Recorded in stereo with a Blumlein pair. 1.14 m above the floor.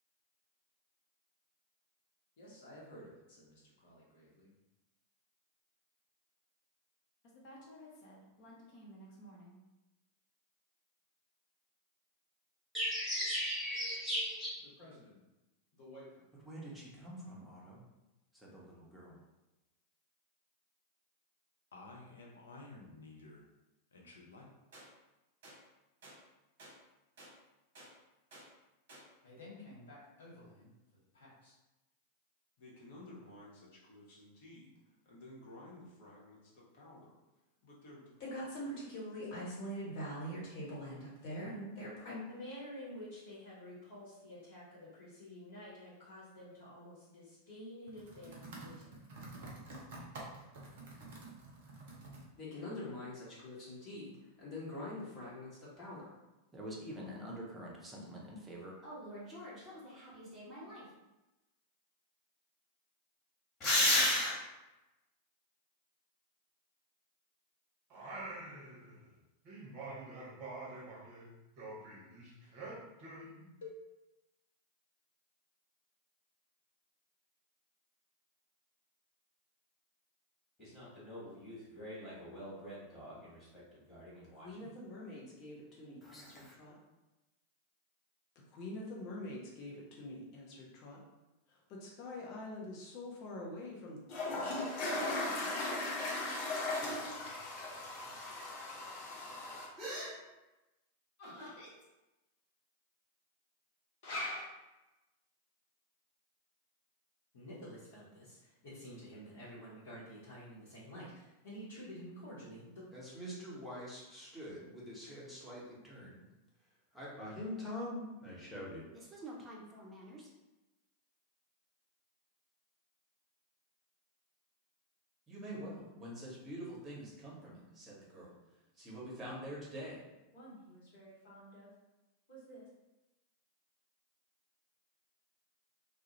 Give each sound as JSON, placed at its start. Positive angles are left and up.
{"t": 2.4, "sound": "a man speaking", "azimuth_deg": 55, "distance_m": 0.9}
{"t": 7.2, "sound": "a woman speaking", "azimuth_deg": 45, "distance_m": 0.8}
{"t": 12.8, "sound": "a bird", "azimuth_deg": -5, "distance_m": 1.0}
{"t": 14.6, "sound": "a man speaking", "azimuth_deg": 35, "distance_m": 1.1}
{"t": 16.3, "sound": "a man speaking", "azimuth_deg": -5, "distance_m": 0.8}
{"t": 21.7, "sound": "a man speaking", "azimuth_deg": 70, "distance_m": 0.5}
{"t": 24.7, "sound": "a gunshot", "azimuth_deg": -55, "distance_m": 0.7}
{"t": 29.2, "sound": "a man speaking", "azimuth_deg": 65, "distance_m": 1.1}
{"t": 32.6, "sound": "a man speaking", "azimuth_deg": 55, "distance_m": 0.9}
{"t": 38.2, "sound": "a woman speaking", "azimuth_deg": 50, "distance_m": 1.3}
{"t": 42.3, "sound": "a woman speaking", "azimuth_deg": 65, "distance_m": 1.0}
{"t": 47.9, "sound": "typing on a keyboard", "azimuth_deg": -55, "distance_m": 0.5}
{"t": 52.4, "sound": "a man speaking", "azimuth_deg": 35, "distance_m": 1.0}
{"t": 56.5, "sound": "a man speaking", "azimuth_deg": -15, "distance_m": 0.6}
{"t": 58.8, "sound": "a woman speaking", "azimuth_deg": -25, "distance_m": 1.2}
{"t": 63.6, "sound": "a drill", "azimuth_deg": 30, "distance_m": 1.3}
{"t": 67.9, "sound": "singing", "azimuth_deg": -40, "distance_m": 0.8}
{"t": 73.6, "sound": "a cowbell", "azimuth_deg": 60, "distance_m": 0.5}
{"t": 80.6, "sound": "a man speaking", "azimuth_deg": 15, "distance_m": 1.2}
{"t": 84.2, "sound": "a woman speaking", "azimuth_deg": 35, "distance_m": 1.0}
{"t": 86.0, "sound": "whispering", "azimuth_deg": 5, "distance_m": 0.7}
{"t": 88.3, "sound": "a woman speaking", "azimuth_deg": 40, "distance_m": 0.6}
{"t": 94.1, "sound": "a toilet flushing", "azimuth_deg": 40, "distance_m": 0.6}
{"t": 99.8, "sound": "a gasp", "azimuth_deg": -20, "distance_m": 1.2}
{"t": 101.2, "sound": "laughter", "azimuth_deg": 35, "distance_m": 1.3}
{"t": 104.0, "sound": "a zipper", "azimuth_deg": 55, "distance_m": 0.7}
{"t": 107.3, "sound": "a man speaking", "azimuth_deg": 60, "distance_m": 0.9}
{"t": 112.9, "sound": "a man speaking", "azimuth_deg": 0, "distance_m": 1.0}
{"t": 117.2, "sound": "a man speaking", "azimuth_deg": 5, "distance_m": 1.1}
{"t": 118.9, "sound": "a woman speaking", "azimuth_deg": -20, "distance_m": 0.6}
{"t": 125.3, "sound": "a man speaking", "azimuth_deg": -15, "distance_m": 1.0}
{"t": 130.3, "sound": "a woman speaking", "azimuth_deg": 55, "distance_m": 1.3}